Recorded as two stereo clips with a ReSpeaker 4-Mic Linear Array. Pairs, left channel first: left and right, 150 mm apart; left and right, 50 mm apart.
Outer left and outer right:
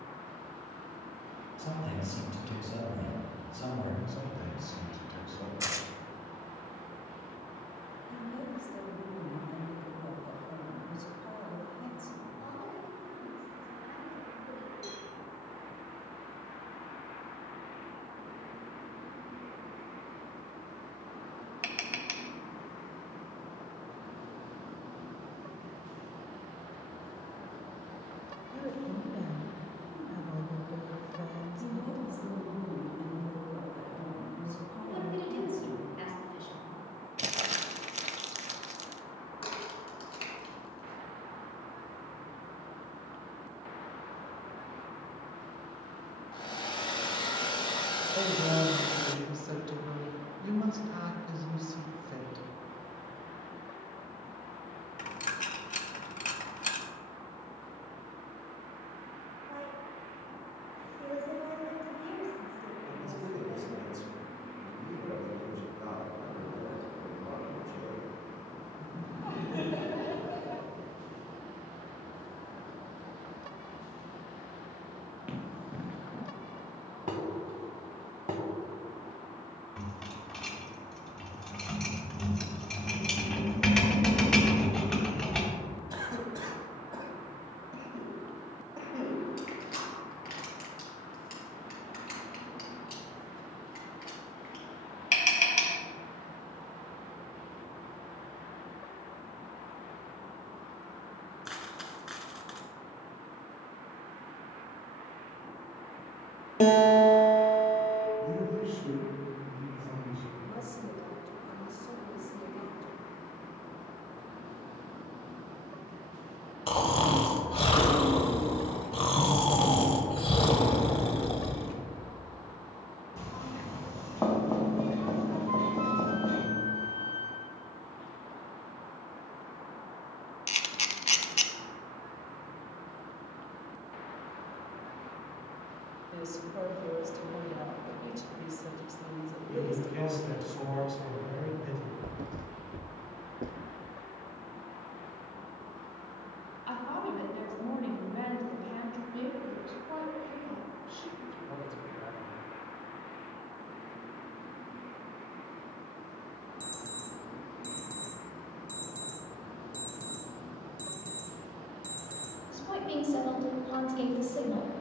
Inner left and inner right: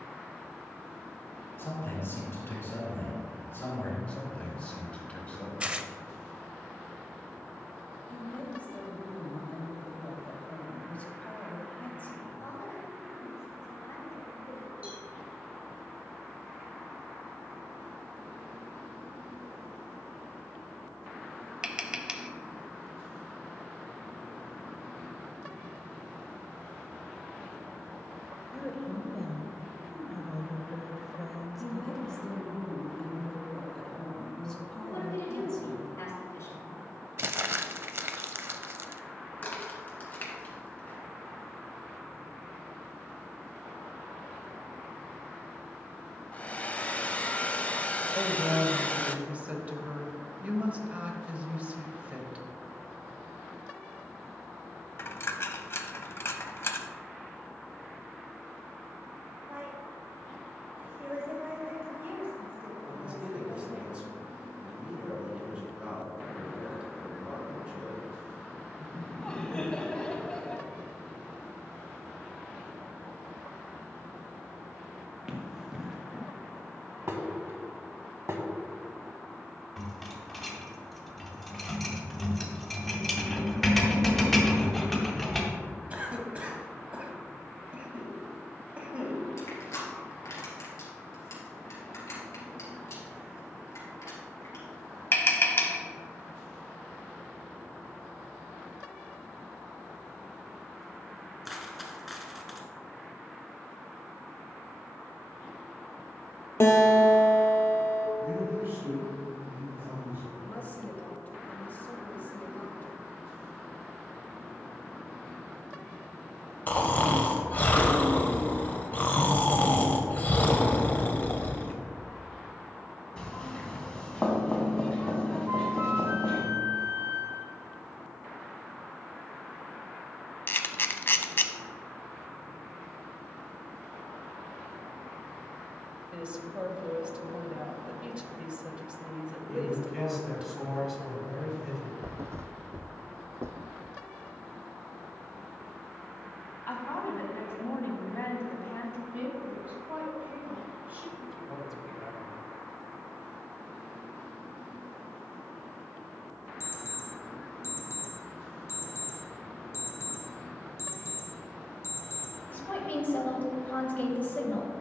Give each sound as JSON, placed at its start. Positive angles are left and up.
{"t": 1.6, "sound": "a man speaking", "side_deg": 50, "distance_m": 3.0}
{"t": 4.1, "sound": "a man speaking", "side_deg": 25, "distance_m": 3.0}
{"t": 5.6, "sound": "tearing paper", "side_deg": -20, "distance_m": 0.6}
{"t": 8.1, "sound": "a woman speaking", "side_deg": 35, "distance_m": 1.8}
{"t": 12.4, "sound": "a woman speaking", "side_deg": 70, "distance_m": 4.0}
{"t": 14.8, "sound": "a cowbell", "side_deg": -25, "distance_m": 2.5}
{"t": 21.6, "sound": "tapping", "side_deg": -15, "distance_m": 0.6}
{"t": 28.5, "sound": "a woman speaking", "side_deg": 0, "distance_m": 0.9}
{"t": 31.6, "sound": "a woman speaking", "side_deg": 15, "distance_m": 2.5}
{"t": 34.8, "sound": "a woman speaking", "side_deg": 75, "distance_m": 3.0}
{"t": 37.2, "sound": "crumpling", "side_deg": -50, "distance_m": 0.5}
{"t": 39.3, "sound": "a crack", "side_deg": 40, "distance_m": 1.9}
{"t": 46.3, "sound": "a hair dryer", "side_deg": 30, "distance_m": 0.6}
{"t": 48.1, "sound": "a woman speaking", "side_deg": -30, "distance_m": 1.2}
{"t": 55.0, "sound": "a dropped coin", "side_deg": 55, "distance_m": 0.7}
{"t": 59.5, "sound": "a woman speaking", "side_deg": -45, "distance_m": 1.6}
{"t": 62.8, "sound": "a man speaking", "side_deg": -25, "distance_m": 3.0}
{"t": 68.8, "sound": "laughter", "side_deg": 20, "distance_m": 1.7}
{"t": 75.3, "sound": "running footsteps", "side_deg": -10, "distance_m": 1.9}
{"t": 77.1, "sound": "dishes clattering", "side_deg": -60, "distance_m": 1.3}
{"t": 79.8, "sound": "a rattle", "side_deg": 5, "distance_m": 1.8}
{"t": 85.9, "sound": "a cough", "side_deg": -30, "distance_m": 1.9}
{"t": 89.4, "sound": "crushing", "side_deg": 80, "distance_m": 3.0}
{"t": 95.1, "sound": "tapping", "side_deg": 50, "distance_m": 1.5}
{"t": 101.5, "sound": "a dropped coin", "side_deg": -5, "distance_m": 1.3}
{"t": 106.6, "sound": "a guitar", "side_deg": 55, "distance_m": 1.3}
{"t": 108.2, "sound": "a man speaking", "side_deg": -50, "distance_m": 2.5}
{"t": 110.4, "sound": "a woman speaking", "side_deg": 40, "distance_m": 1.5}
{"t": 116.7, "sound": "snoring", "side_deg": 40, "distance_m": 1.0}
{"t": 123.2, "sound": "knocking", "side_deg": 20, "distance_m": 1.8}
{"t": 125.5, "sound": "a flute", "side_deg": -55, "distance_m": 1.4}
{"t": 130.5, "sound": "a camera shutter", "side_deg": 45, "distance_m": 0.6}
{"t": 136.1, "sound": "a woman speaking", "side_deg": -20, "distance_m": 1.1}
{"t": 139.5, "sound": "a man speaking", "side_deg": 0, "distance_m": 2.0}
{"t": 142.0, "sound": "a thud", "side_deg": -65, "distance_m": 0.6}
{"t": 146.7, "sound": "a woman speaking", "side_deg": 55, "distance_m": 2.0}
{"t": 149.1, "sound": "a woman speaking", "side_deg": -35, "distance_m": 3.0}
{"t": 151.2, "sound": "a man speaking", "side_deg": -5, "distance_m": 2.0}
{"t": 156.6, "sound": "an alarm clock", "side_deg": 60, "distance_m": 2.5}
{"t": 162.5, "sound": "a woman speaking", "side_deg": 40, "distance_m": 1.3}